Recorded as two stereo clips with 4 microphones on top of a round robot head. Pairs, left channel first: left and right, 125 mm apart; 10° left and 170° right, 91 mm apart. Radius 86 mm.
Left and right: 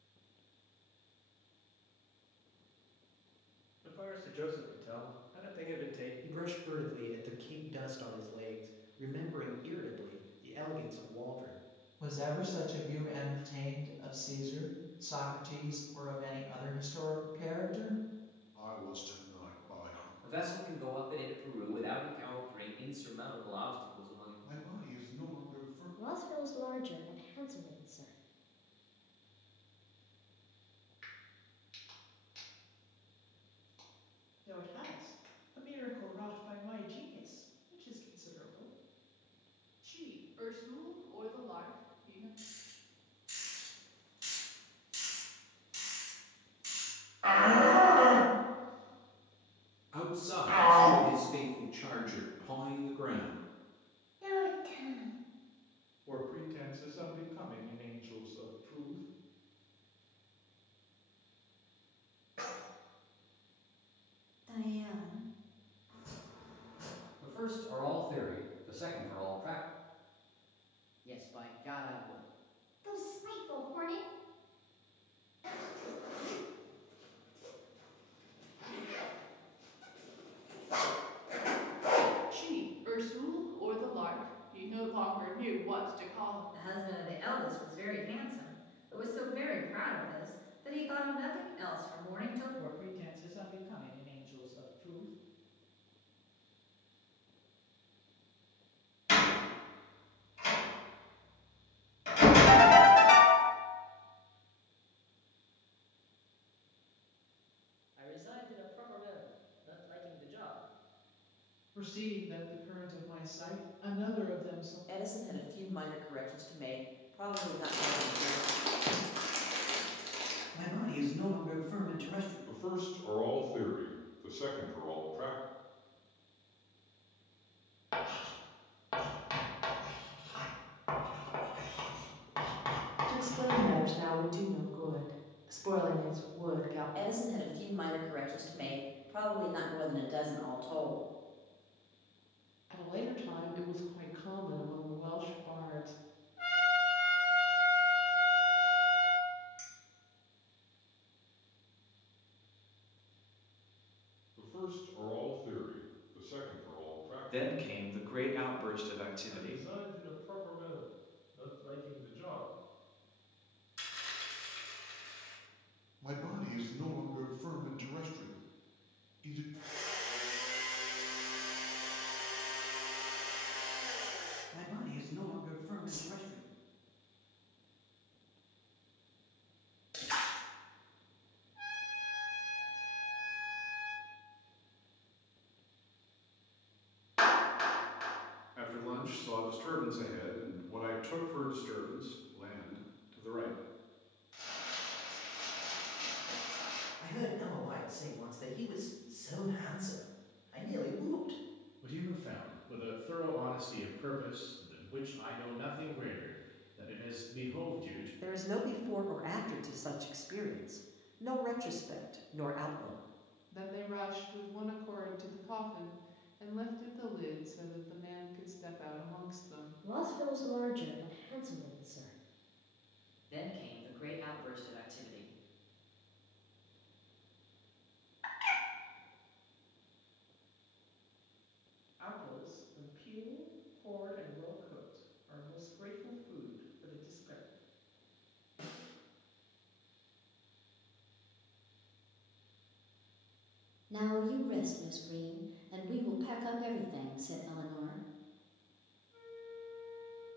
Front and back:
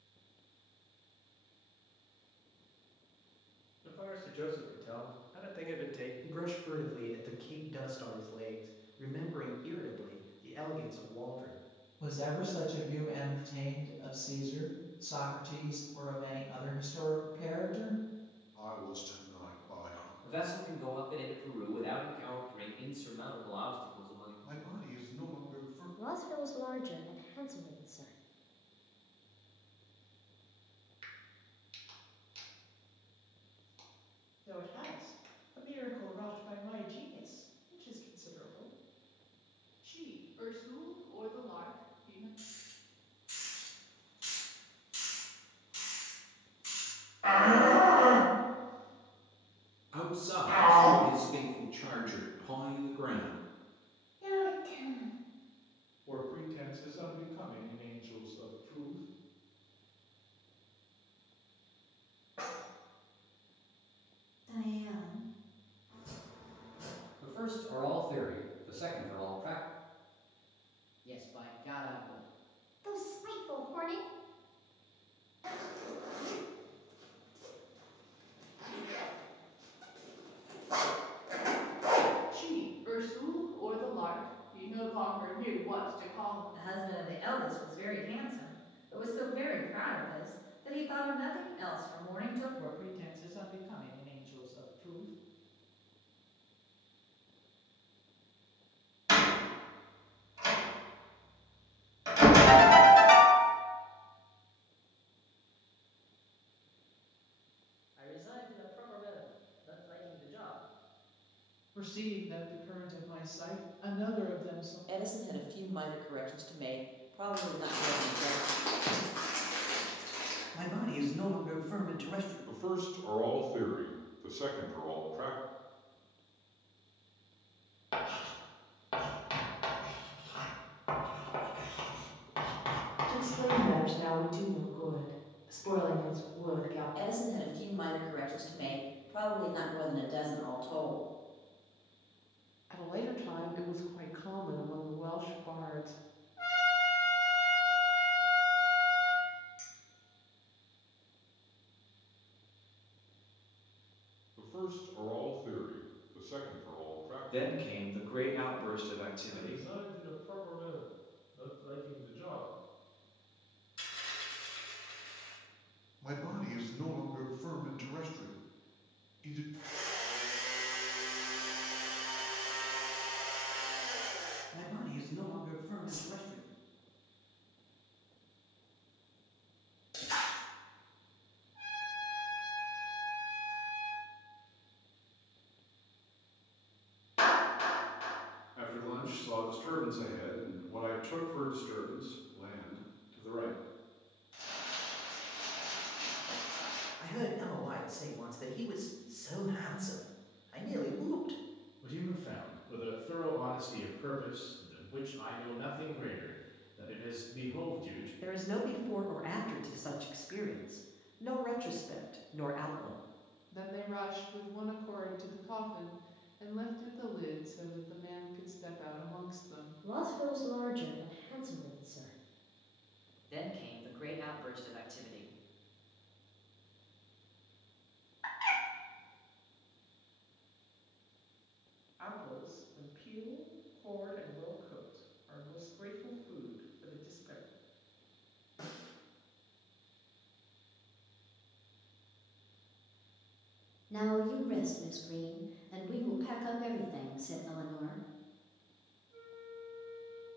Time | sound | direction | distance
3.8 | a man speaking | 5° left | 0.9 m
6.2 | a man speaking | 75° right | 0.6 m
12.0 | a woman speaking | 20° left | 1.4 m
18.6 | a man speaking | 45° left | 0.8 m
20.2 | a man speaking | 25° right | 0.9 m
24.4 | a man speaking | 100° left | 1.2 m
26.0 | a woman speaking | 65° left | 0.5 m
31.0 | a crack | straight behind | 0.7 m
34.5 | a woman speaking | 65° left | 1.1 m
39.8 | a woman speaking | 25° right | 0.9 m
42.4 | a rattle | 35° right | 1.1 m
47.2 | a shout | 40° right | 0.8 m
49.9 | a man speaking | straight behind | 0.8 m
54.2 | a child speaking | 10° right | 0.6 m
56.1 | a man speaking | 10° left | 1.1 m
62.4 | keys jangling | 95° right | 0.6 m
64.5 | a woman speaking | 15° right | 0.7 m
65.9 | chopping | 15° left | 1.6 m
67.2 | a man speaking | 170° right | 0.8 m
71.0 | a man speaking | 15° left | 0.8 m
72.8 | a woman speaking | 100° left | 1.2 m
75.4 | a zipper | 140° left | 0.7 m
82.3 | a woman speaking | 60° right | 0.6 m
86.5 | a woman speaking | 10° left | 1.1 m
92.6 | a man speaking | 95° left | 1.4 m
99.1 | a door slam | 140° left | 1.0 m
102.5 | a ringtone | 175° right | 1.1 m
108.0 | a man speaking | 70° right | 0.6 m
111.8 | a woman speaking | 50° left | 0.8 m
114.9 | a woman speaking | 160° left | 0.6 m
117.3 | crumpling | 55° right | 0.6 m
120.5 | a man speaking | 100° left | 1.4 m
122.5 | a man speaking | 145° left | 0.8 m
127.9 | writing | 30° left | 0.6 m
133.1 | a woman speaking | 30° right | 0.8 m
136.9 | a woman speaking | 15° right | 1.1 m
142.7 | a woman speaking | 70° left | 0.7 m
146.4 | a trumpet | 65° left | 0.8 m
149.6 | a clink | 20° right | 0.9 m
154.4 | a man speaking | 130° left | 0.6 m
157.3 | a man speaking | 5° left | 0.8 m
159.3 | a man speaking | 15° left | 1.3 m
163.8 | a dropped coin | 15° left | 1.9 m
166.0 | a man speaking | 85° right | 0.6 m
169.5 | a blender | 160° right | 0.8 m
174.5 | a man speaking | 20° left | 1.4 m
175.9 | a whoosh | 50° right | 0.5 m
179.9 | a splash | 15° left | 0.5 m
181.6 | a trumpet | 165° left | 1.0 m
187.2 | a clap | 5° left | 0.7 m
188.6 | a man speaking | 10° left | 1.1 m
194.3 | crumpling | 30° left | 1.3 m
197.0 | a man speaking | 95° left | 1.2 m
201.8 | a man speaking | 50° right | 0.9 m
208.2 | a man speaking | 50° right | 0.5 m
213.5 | a woman speaking | 35° left | 0.7 m
219.8 | a woman speaking | 135° right | 0.5 m
223.3 | a man speaking | 95° left | 1.1 m
228.2 | a bird | 50° left | 0.5 m
232.0 | a woman speaking | 115° left | 1.1 m
238.6 | a snare drum | 50° left | 0.9 m
243.9 | a woman speaking | 65° right | 0.6 m
249.1 | a flute | 150° left | 1.0 m